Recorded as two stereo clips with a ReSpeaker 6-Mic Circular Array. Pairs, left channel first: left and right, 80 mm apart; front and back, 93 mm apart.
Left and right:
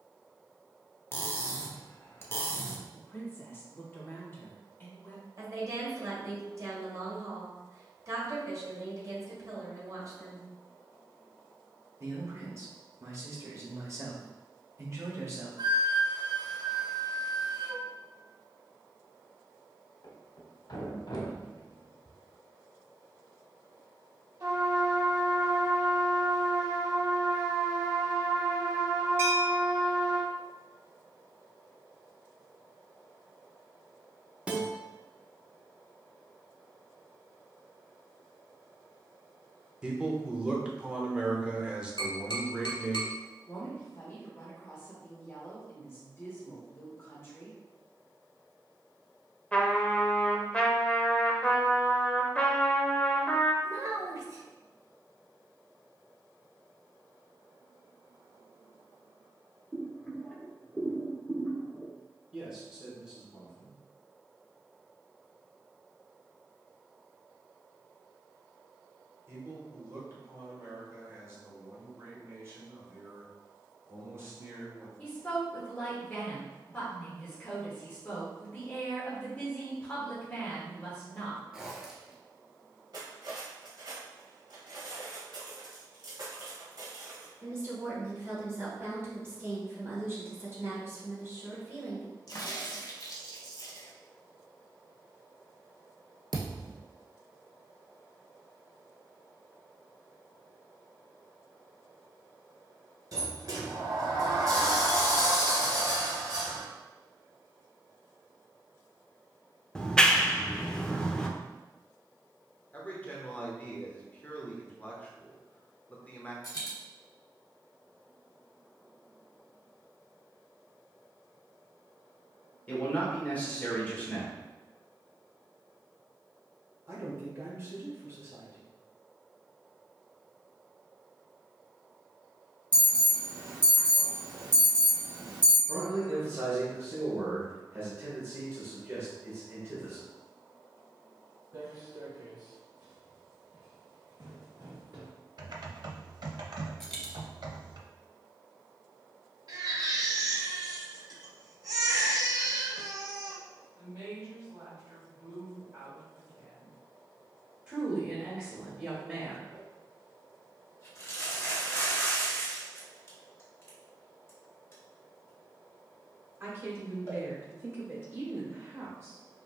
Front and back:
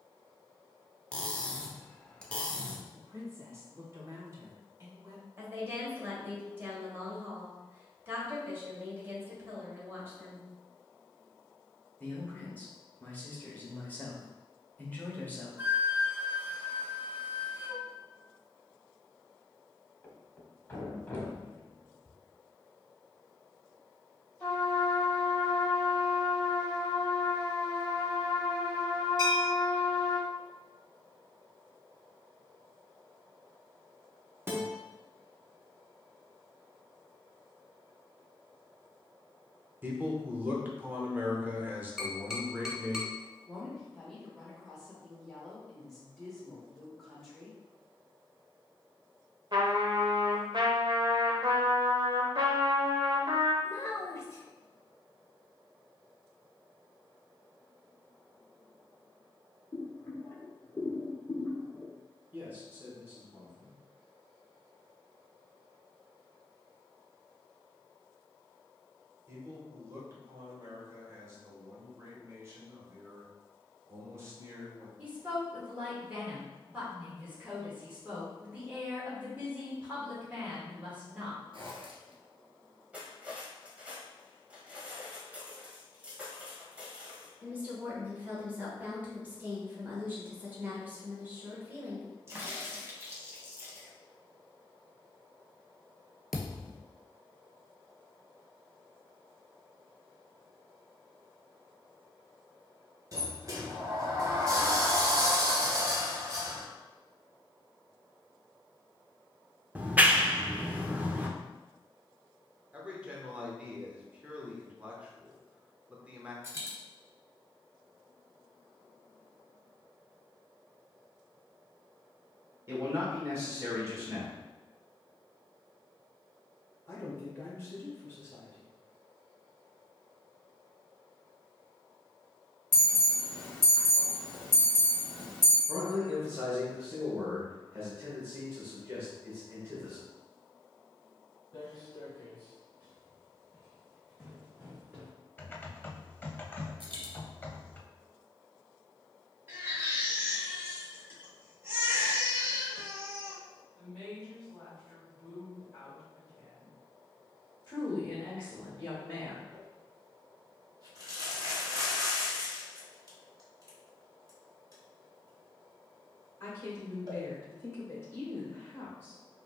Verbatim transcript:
The princess looked around her and wept. As they danced lightly down the long hall, Doctor Fisher leaned against a pillar and watched them. The young prince, my sisters, and myself enjoyed ourselves. People who looked upon America as the one great nation. Won't it be funny to run across something yellow in this dismal blue country? Mouse! Yes, said Missus Muffin. People who looked upon America as the one great nation of the earth almost sneered when he spoke with light venom, buttoning his coat as he spoke with the air of the busy public man who must not. And Mister Wharton had felt himself bound to abstain from allusion to such matters from an assured feeling. Every general idea is purely intellectual, but the imagination. It will not be necessary just now. I don't think I'm suited for society. Wrongly emphasizing a single word has a tendency to suggest its antithesis. Next staircase. The major's laughter boomed out of the can. Truly an excellent young man. I can't even bear to think of it, even in the house.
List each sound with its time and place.
1.1 s cutlery clinking: 70° left, 0.6 m
2.9 s a woman speaking: 140° left, 1.4 m
5.4 s a woman speaking: 120° right, 1.6 m
12.0 s a man speaking: 65° right, 1.2 m
15.6 s a flute: 115° right, 0.5 m
20.0 s a thud: 65° left, 1.0 m
24.4 s a trumpet: 70° right, 1.9 m
29.2 s a bell: 145° right, 1.7 m
34.5 s a guitar: 150° right, 0.8 m
39.8 s a man speaking: 145° right, 0.8 m
42.0 s tapping: 90° left, 1.5 m
43.5 s a woman speaking: 85° left, 1.5 m
49.5 s a trumpet: 160° left, 0.7 m
53.6 s a child speaking: 55° right, 0.9 m
59.7 s boiling: 10° left, 1.1 m
62.3 s a man speaking: 155° right, 1.3 m
69.3 s a man speaking: 130° right, 1.7 m
75.0 s a woman speaking: 130° left, 1.5 m
81.5 s a zipper: 175° right, 1.1 m
82.9 s cutlery clinking: 105° right, 1.3 m
87.4 s a woman speaking: 125° right, 1.6 m
92.3 s a crack: 120° left, 1.0 m
96.3 s a thud: 95° right, 0.8 m
103.1 s a sliding door: 125° right, 1.6 m
109.8 s a clap: 155° left, 0.5 m
112.7 s a man speaking: 125° left, 0.9 m
116.4 s a dropped coin: 120° left, 1.7 m
122.7 s a man speaking: 145° left, 1.4 m
126.9 s a man speaking: 50° right, 1.5 m
132.7 s an alarm: 85° right, 1.4 m
135.7 s a man speaking: 130° right, 1.2 m
141.5 s footsteps: 50° right, 1.8 m; by 145.1 s 115° right, 1.9 m
145.4 s typing on a keyboard: 70° right, 0.5 m
146.8 s a dropped coin: 170° left, 1.1 m
149.5 s a baby crying: 115° right, 1.4 m
153.8 s a woman speaking: 80° right, 1.9 m
157.7 s a woman speaking: 40° right, 1.5 m
159.5 s crumpling: 140° left, 2.0 m
166.4 s a woman speaking: 50° right, 1.4 m